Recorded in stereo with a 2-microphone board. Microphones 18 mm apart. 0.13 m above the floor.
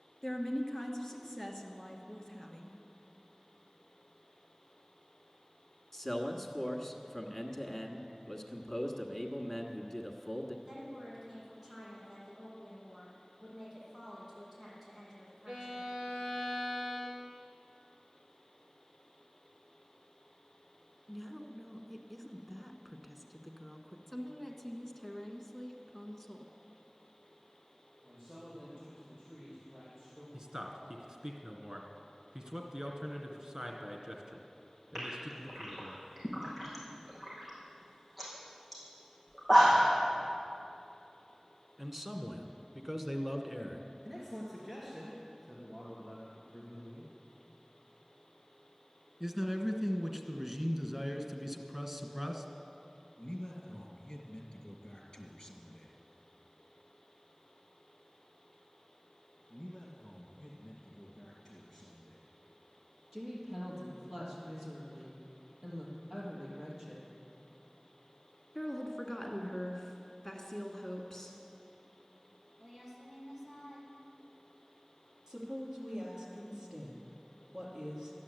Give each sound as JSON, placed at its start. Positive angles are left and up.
{"t": 0.2, "sound": "a woman speaking", "side_deg": 30, "distance_m": 1.9}
{"t": 5.9, "sound": "a man speaking", "side_deg": 25, "distance_m": 1.4}
{"t": 10.7, "sound": "a woman speaking", "side_deg": -5, "distance_m": 6.0}
{"t": 15.5, "sound": "a violin", "side_deg": -75, "distance_m": 3.5}
{"t": 21.1, "sound": "a woman speaking", "side_deg": 0, "distance_m": 1.1}
{"t": 24.1, "sound": "a woman speaking", "side_deg": 15, "distance_m": 1.2}
{"t": 28.0, "sound": "a man speaking", "side_deg": -15, "distance_m": 5.5}
{"t": 30.3, "sound": "a man speaking", "side_deg": -40, "distance_m": 1.9}
{"t": 35.0, "sound": "a gasp", "side_deg": 5, "distance_m": 5.0}
{"t": 41.8, "sound": "a man speaking", "side_deg": -15, "distance_m": 1.2}
{"t": 44.0, "sound": "a man speaking", "side_deg": -5, "distance_m": 2.5}
{"t": 49.2, "sound": "a man speaking", "side_deg": -15, "distance_m": 1.3}
{"t": 53.2, "sound": "a man speaking", "side_deg": 45, "distance_m": 2.5}
{"t": 59.5, "sound": "a man speaking", "side_deg": 10, "distance_m": 2.0}
{"t": 63.1, "sound": "a woman speaking", "side_deg": -15, "distance_m": 4.0}
{"t": 68.5, "sound": "a woman speaking", "side_deg": 25, "distance_m": 1.7}
{"t": 72.6, "sound": "a woman speaking", "side_deg": -5, "distance_m": 4.0}
{"t": 75.3, "sound": "a woman speaking", "side_deg": -30, "distance_m": 4.0}